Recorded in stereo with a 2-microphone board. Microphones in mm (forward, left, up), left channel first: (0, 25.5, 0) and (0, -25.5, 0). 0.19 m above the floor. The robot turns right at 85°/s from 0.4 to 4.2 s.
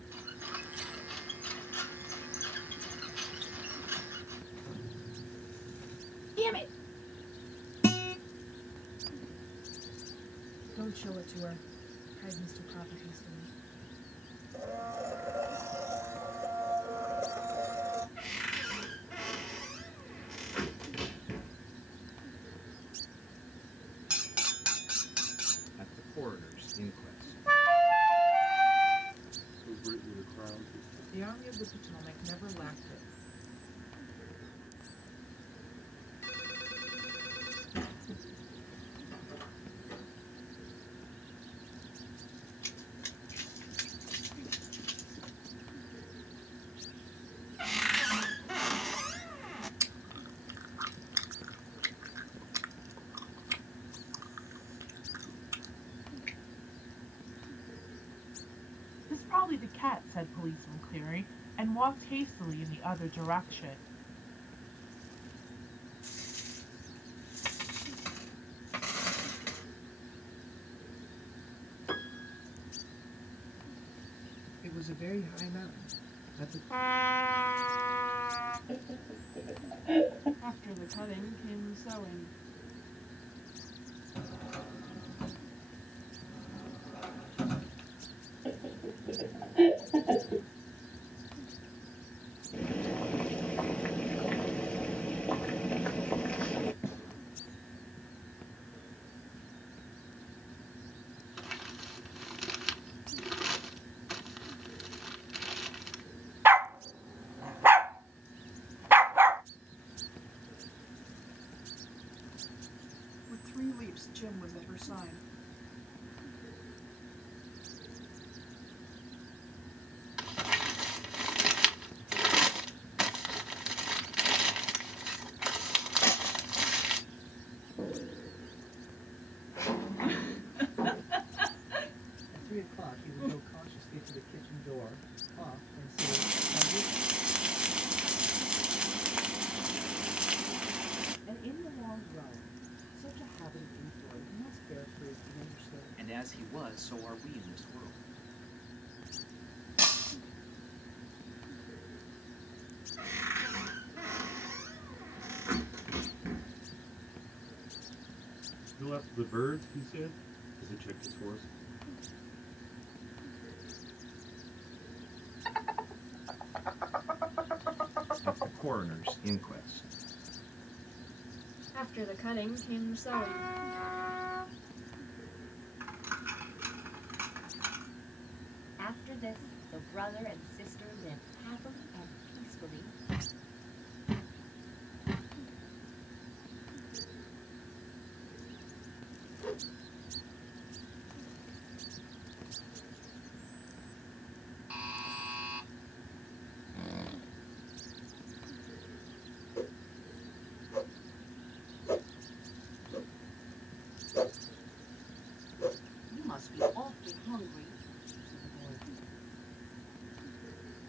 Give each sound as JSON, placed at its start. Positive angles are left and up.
{"t": 0.1, "sound": "a squeak", "azimuth_deg": -60, "distance_m": 0.9}
{"t": 4.5, "sound": "an explosion", "side_deg": 25, "distance_m": 1.5}
{"t": 6.4, "sound": "a shout", "side_deg": 30, "distance_m": 3.0}
{"t": 7.8, "sound": "a guitar", "side_deg": 50, "distance_m": 2.5}
{"t": 10.8, "sound": "a woman speaking", "side_deg": 10, "distance_m": 1.3}
{"t": 14.5, "sound": "a blender", "side_deg": -65, "distance_m": 0.9}
{"t": 18.2, "sound": "a cupboard door", "side_deg": 10, "distance_m": 1.3}
{"t": 24.1, "sound": "cutlery clinking", "side_deg": -20, "distance_m": 1.1}
{"t": 25.8, "sound": "a man speaking", "side_deg": 45, "distance_m": 3.0}
{"t": 27.5, "sound": "a flute", "side_deg": 0, "distance_m": 0.5}
{"t": 29.6, "sound": "a man speaking", "side_deg": 40, "distance_m": 4.0}
{"t": 31.1, "sound": "a woman speaking", "side_deg": 25, "distance_m": 3.0}
{"t": 36.2, "sound": "a ringtone", "side_deg": 50, "distance_m": 2.5}
{"t": 37.7, "sound": "a sliding door", "side_deg": 50, "distance_m": 2.5}
{"t": 42.6, "sound": "running footsteps", "side_deg": 55, "distance_m": 1.2}
{"t": 47.6, "sound": "a cupboard door", "side_deg": 5, "distance_m": 0.5}
{"t": 49.8, "sound": "chewing", "side_deg": -75, "distance_m": 0.5}
{"t": 56.3, "sound": "a finger snap", "side_deg": 35, "distance_m": 3.5}
{"t": 59.1, "sound": "a woman speaking", "side_deg": 30, "distance_m": 1.2}
{"t": 66.0, "sound": "a dropped coin", "side_deg": 35, "distance_m": 3.5}
{"t": 71.9, "sound": "a piano", "side_deg": 30, "distance_m": 2.5}
{"t": 74.6, "sound": "a man speaking", "side_deg": 30, "distance_m": 3.5}
{"t": 76.7, "sound": "a trumpet", "side_deg": 45, "distance_m": 0.6}
{"t": 78.7, "sound": "laughter", "side_deg": -15, "distance_m": 1.2}
{"t": 80.4, "sound": "a woman speaking", "side_deg": 20, "distance_m": 1.1}
{"t": 84.2, "sound": "a drawer", "side_deg": 15, "distance_m": 2.0}
{"t": 88.5, "sound": "laughter", "side_deg": -20, "distance_m": 1.7}
{"t": 92.5, "sound": "boiling", "side_deg": 25, "distance_m": 0.8}
{"t": 96.8, "sound": "a gunshot", "side_deg": 50, "distance_m": 3.0}
{"t": 101.4, "sound": "crumpling", "side_deg": 0, "distance_m": 0.8}
{"t": 106.5, "sound": "a dog barking", "side_deg": -45, "distance_m": 0.6}
{"t": 113.3, "sound": "a woman speaking", "side_deg": 0, "distance_m": 1.9}
{"t": 120.2, "sound": "crumpling", "side_deg": -15, "distance_m": 1.1}
{"t": 126.0, "sound": "breaking glass", "side_deg": 50, "distance_m": 1.7}
{"t": 127.8, "sound": "footsteps", "side_deg": 5, "distance_m": 0.9}
{"t": 130.0, "sound": "a giggle", "side_deg": 35, "distance_m": 3.5}
{"t": 132.3, "sound": "a man speaking", "side_deg": 25, "distance_m": 3.0}
{"t": 136.0, "sound": "frying", "side_deg": -20, "distance_m": 0.5}
{"t": 141.3, "sound": "a woman speaking", "side_deg": 45, "distance_m": 3.5}
{"t": 146.0, "sound": "a man speaking", "side_deg": -15, "distance_m": 1.2}
{"t": 149.8, "sound": "breaking glass", "side_deg": -45, "distance_m": 1.4}
{"t": 153.0, "sound": "a cupboard door", "side_deg": -60, "distance_m": 1.1}
{"t": 158.8, "sound": "a man speaking", "side_deg": 10, "distance_m": 2.5}
{"t": 165.4, "sound": "laughter", "side_deg": 15, "distance_m": 1.0}
{"t": 168.2, "sound": "a man speaking", "side_deg": 30, "distance_m": 1.5}
{"t": 171.7, "sound": "a woman speaking", "side_deg": 40, "distance_m": 2.0}
{"t": 173.1, "sound": "a trumpet", "side_deg": 30, "distance_m": 4.0}
{"t": 175.8, "sound": "a dropped coin", "side_deg": -45, "distance_m": 0.9}
{"t": 178.8, "sound": "a woman speaking", "side_deg": 40, "distance_m": 2.5}
{"t": 183.1, "sound": "a thud", "side_deg": -10, "distance_m": 0.5}
{"t": 189.4, "sound": "a whoosh", "side_deg": 30, "distance_m": 0.8}
{"t": 194.7, "sound": "a buzzer", "side_deg": -25, "distance_m": 1.3}
{"t": 196.7, "sound": "a squeak", "side_deg": 30, "distance_m": 0.9}
{"t": 199.6, "sound": "a whoosh", "side_deg": 55, "distance_m": 1.1}
{"t": 206.1, "sound": "a woman speaking", "side_deg": 15, "distance_m": 2.5}